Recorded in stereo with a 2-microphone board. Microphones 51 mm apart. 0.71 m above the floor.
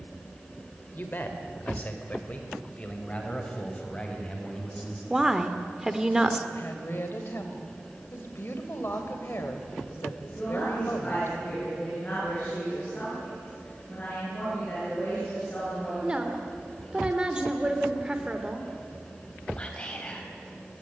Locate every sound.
0.9 s a man speaking: 40° left (ahead or behind), 3 m; by 5.0 s 15° left (ahead or behind), 5 m
5.1 s a woman speaking: 15° right (ahead or behind), 1.7 m
6.5 s a woman speaking: 50° left (ahead or behind), 3.5 m
10.4 s a woman speaking: 25° left (ahead or behind), 9.5 m
16.0 s a woman speaking: 20° right (ahead or behind), 2.5 m
19.6 s whispering: 25° left (ahead or behind), 4 m